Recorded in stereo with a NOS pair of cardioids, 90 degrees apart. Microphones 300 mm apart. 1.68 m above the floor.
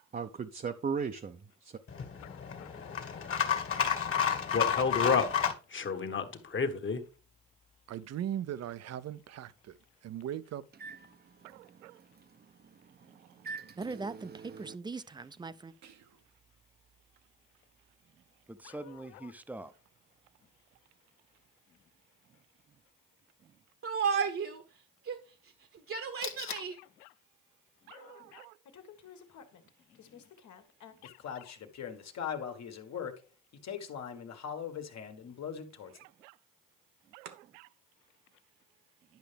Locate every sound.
0.1 s a man speaking: 30° right, 0.7 m
1.9 s a rattle: 45° left, 1.9 m
4.5 s a man speaking: 40° left, 1.5 m
7.9 s a man speaking: 55° right, 0.6 m
10.7 s a microwave: 35° right, 0.7 m
13.8 s a woman speaking: 15° right, 0.6 m
15.8 s whispering: 65° right, 1.0 m
18.5 s a man speaking: 5° right, 0.7 m
23.8 s a shout: 45° right, 1.1 m
26.2 s tape being pulled: 70° left, 1.3 m
28.6 s a woman speaking: 70° left, 1.7 m
31.0 s a man speaking: 60° left, 1.7 m
37.2 s chopping: 60° right, 1.3 m